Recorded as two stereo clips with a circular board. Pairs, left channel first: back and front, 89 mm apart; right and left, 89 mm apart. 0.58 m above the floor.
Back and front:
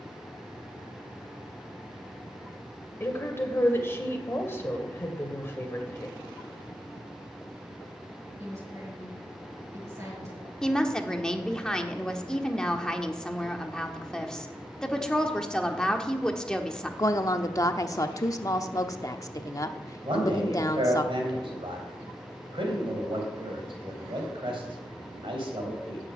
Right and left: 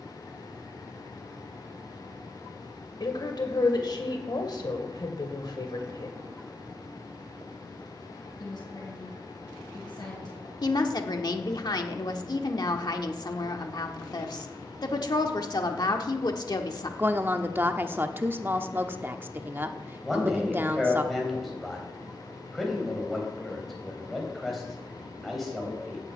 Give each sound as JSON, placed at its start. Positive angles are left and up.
{"t": 3.0, "sound": "a woman speaking", "azimuth_deg": -120, "distance_m": 2.0}
{"t": 8.4, "sound": "a woman speaking", "azimuth_deg": -50, "distance_m": 7.5}
{"t": 10.6, "sound": "a woman speaking", "azimuth_deg": -100, "distance_m": 1.3}
{"t": 17.0, "sound": "a woman speaking", "azimuth_deg": 145, "distance_m": 0.9}
{"t": 20.0, "sound": "a man speaking", "azimuth_deg": 0, "distance_m": 3.5}